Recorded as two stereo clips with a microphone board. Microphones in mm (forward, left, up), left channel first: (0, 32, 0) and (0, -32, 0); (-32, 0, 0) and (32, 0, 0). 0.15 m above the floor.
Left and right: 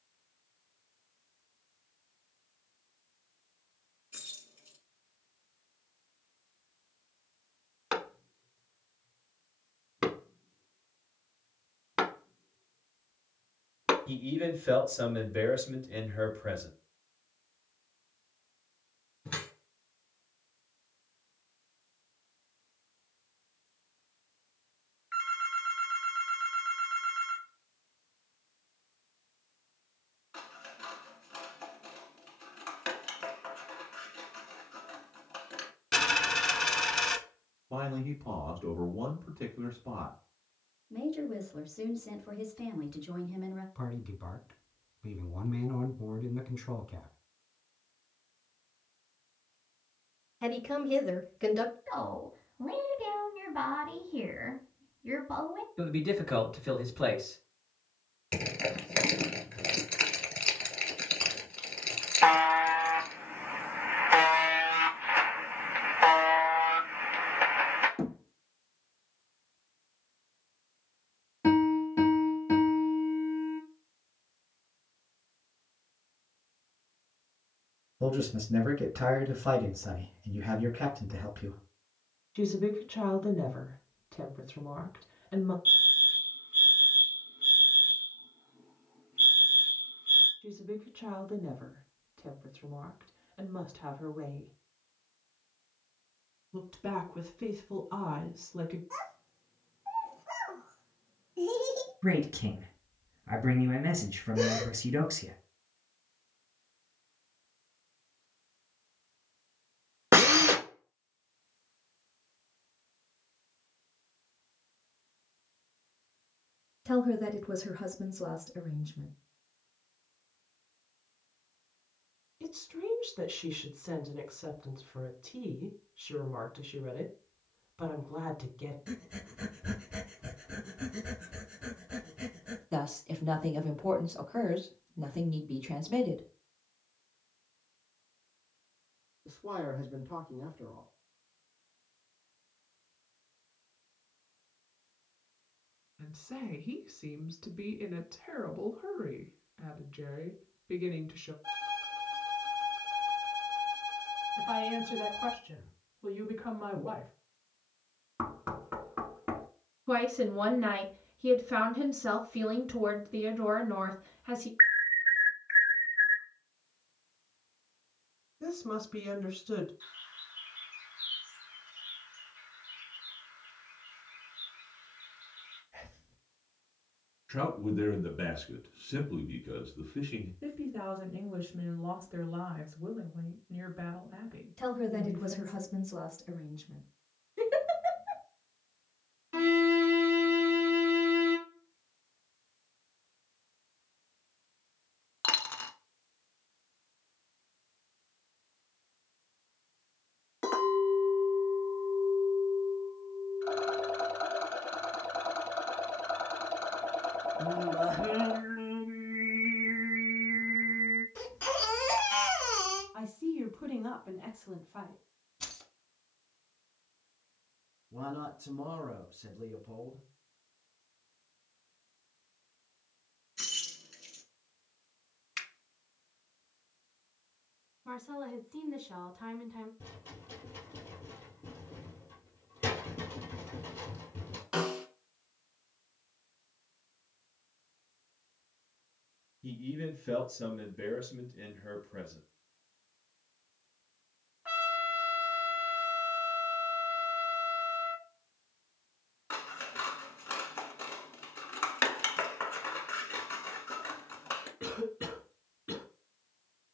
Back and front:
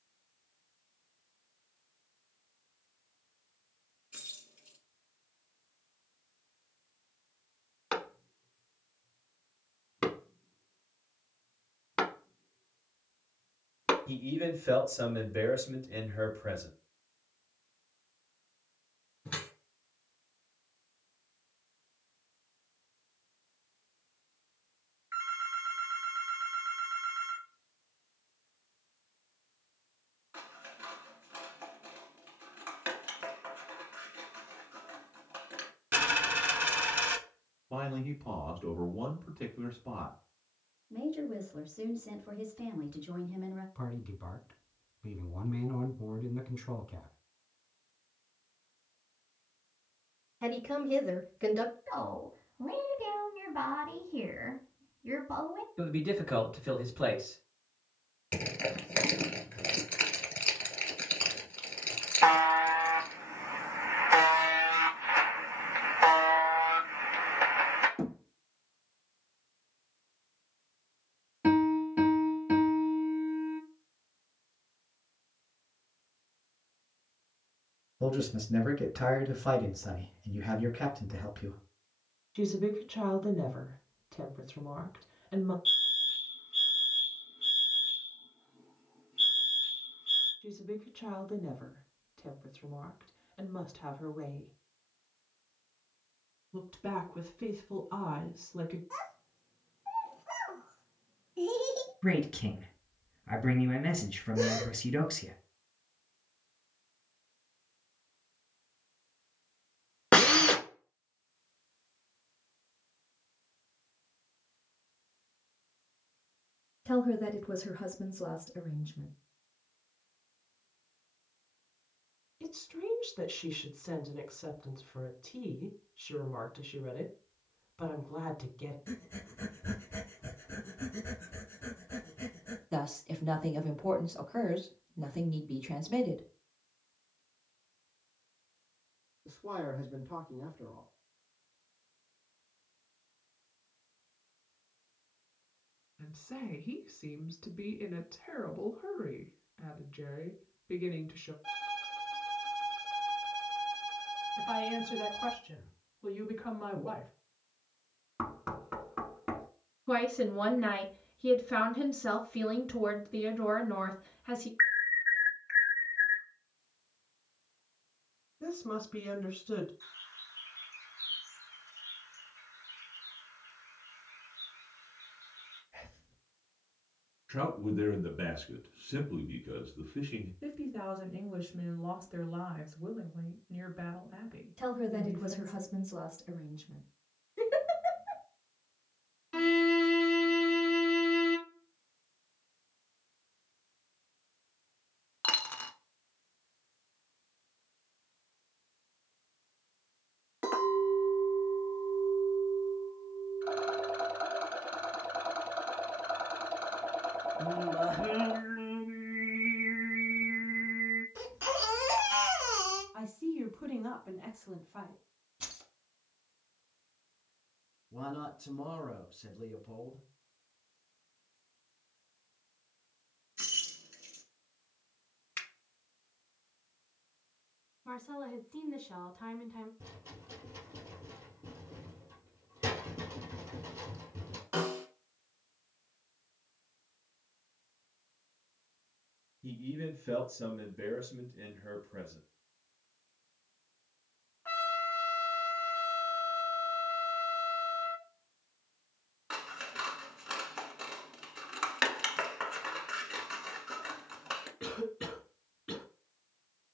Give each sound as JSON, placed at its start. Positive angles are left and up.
{"t": 4.1, "sound": "keys jangling", "azimuth_deg": -55, "distance_m": 1.2}
{"t": 7.9, "sound": "a clap", "azimuth_deg": -140, "distance_m": 0.9}
{"t": 14.1, "sound": "a man speaking", "azimuth_deg": -25, "distance_m": 1.9}
{"t": 19.2, "sound": "dripping", "azimuth_deg": 135, "distance_m": 1.4}
{"t": 25.1, "sound": "a phone ringing", "azimuth_deg": -10, "distance_m": 1.7}
{"t": 30.3, "sound": "scissors", "azimuth_deg": 15, "distance_m": 1.2}
{"t": 35.9, "sound": "a dropped coin", "azimuth_deg": 15, "distance_m": 0.6}
{"t": 37.7, "sound": "a man speaking", "azimuth_deg": -70, "distance_m": 1.3}
{"t": 40.9, "sound": "a woman speaking", "azimuth_deg": -5, "distance_m": 1.8}
{"t": 43.8, "sound": "a man speaking", "azimuth_deg": 155, "distance_m": 1.0}
{"t": 50.4, "sound": "a woman speaking", "azimuth_deg": -15, "distance_m": 1.1}
{"t": 51.9, "sound": "a woman speaking", "azimuth_deg": -30, "distance_m": 2.0}
{"t": 55.8, "sound": "a man speaking", "azimuth_deg": -10, "distance_m": 1.7}
{"t": 58.3, "sound": "crushing", "azimuth_deg": 145, "distance_m": 0.8}
{"t": 62.2, "sound": "a buzzer", "azimuth_deg": -35, "distance_m": 0.9}
{"t": 68.0, "sound": "a thud", "azimuth_deg": 10, "distance_m": 0.9}
{"t": 71.4, "sound": "a piano", "azimuth_deg": 55, "distance_m": 0.9}
{"t": 78.0, "sound": "a man speaking", "azimuth_deg": -80, "distance_m": 1.7}
{"t": 82.3, "sound": "a woman speaking", "azimuth_deg": 75, "distance_m": 1.2}
{"t": 85.7, "sound": "a fire alarm", "azimuth_deg": -85, "distance_m": 2.5}
{"t": 90.4, "sound": "a woman speaking", "azimuth_deg": -100, "distance_m": 1.1}
{"t": 96.5, "sound": "a woman speaking", "azimuth_deg": -35, "distance_m": 1.2}
{"t": 98.9, "sound": "a child speaking", "azimuth_deg": -60, "distance_m": 0.9}
{"t": 102.0, "sound": "a man speaking", "azimuth_deg": -90, "distance_m": 1.7}
{"t": 104.3, "sound": "a gasp", "azimuth_deg": -5, "distance_m": 1.2}
{"t": 110.1, "sound": "a drill", "azimuth_deg": -115, "distance_m": 0.6}
{"t": 116.8, "sound": "a woman speaking", "azimuth_deg": -175, "distance_m": 1.3}
{"t": 122.4, "sound": "a woman speaking", "azimuth_deg": -125, "distance_m": 1.0}
{"t": 128.9, "sound": "breathing", "azimuth_deg": -155, "distance_m": 0.7}
{"t": 132.7, "sound": "a woman speaking", "azimuth_deg": -55, "distance_m": 1.1}
{"t": 139.2, "sound": "a man speaking", "azimuth_deg": -45, "distance_m": 1.8}
{"t": 146.0, "sound": "a woman speaking", "azimuth_deg": -145, "distance_m": 1.2}
{"t": 151.4, "sound": "a violin", "azimuth_deg": -85, "distance_m": 1.2}
{"t": 154.4, "sound": "a woman speaking", "azimuth_deg": -100, "distance_m": 1.7}
{"t": 158.2, "sound": "knocking", "azimuth_deg": -70, "distance_m": 0.8}
{"t": 159.9, "sound": "a woman speaking", "azimuth_deg": -125, "distance_m": 1.6}
{"t": 164.6, "sound": "an alarm", "azimuth_deg": -75, "distance_m": 1.9}
{"t": 168.4, "sound": "a woman speaking", "azimuth_deg": 175, "distance_m": 1.1}
{"t": 169.8, "sound": "a bird", "azimuth_deg": -30, "distance_m": 1.6}
{"t": 175.7, "sound": "whispering", "azimuth_deg": -40, "distance_m": 1.6}
{"t": 177.3, "sound": "a man speaking", "azimuth_deg": 40, "distance_m": 2.0}
{"t": 180.4, "sound": "a woman speaking", "azimuth_deg": -60, "distance_m": 1.4}
{"t": 184.6, "sound": "a woman speaking", "azimuth_deg": 35, "distance_m": 1.2}
{"t": 187.4, "sound": "a giggle", "azimuth_deg": -135, "distance_m": 0.7}
{"t": 189.3, "sound": "a violin", "azimuth_deg": -105, "distance_m": 1.4}
{"t": 195.2, "sound": "a dropped coin", "azimuth_deg": 135, "distance_m": 0.5}
{"t": 200.4, "sound": "a clink", "azimuth_deg": 50, "distance_m": 1.0}
{"t": 203.4, "sound": "a rattle", "azimuth_deg": 45, "distance_m": 1.1}
{"t": 207.4, "sound": "singing", "azimuth_deg": -55, "distance_m": 0.9}
{"t": 211.2, "sound": "a baby crying", "azimuth_deg": 45, "distance_m": 1.3}
{"t": 212.9, "sound": "a woman speaking", "azimuth_deg": -55, "distance_m": 1.0}
{"t": 215.4, "sound": "keys jangling", "azimuth_deg": 25, "distance_m": 0.7}
{"t": 217.9, "sound": "a man speaking", "azimuth_deg": -95, "distance_m": 2.0}
{"t": 223.4, "sound": "keys jangling", "azimuth_deg": 5, "distance_m": 1.1}
{"t": 225.4, "sound": "a finger snap", "azimuth_deg": 180, "distance_m": 1.1}
{"t": 227.8, "sound": "a woman speaking", "azimuth_deg": -140, "distance_m": 1.1}
{"t": 229.8, "sound": "a rattle", "azimuth_deg": 40, "distance_m": 1.3}
{"t": 234.5, "sound": "a snare drum", "azimuth_deg": -20, "distance_m": 1.6}
{"t": 239.4, "sound": "a man speaking", "azimuth_deg": 35, "distance_m": 2.0}
{"t": 244.4, "sound": "a trumpet", "azimuth_deg": -145, "distance_m": 0.8}
{"t": 249.3, "sound": "scissors", "azimuth_deg": 75, "distance_m": 0.6}
{"t": 254.6, "sound": "a cough", "azimuth_deg": -95, "distance_m": 2.0}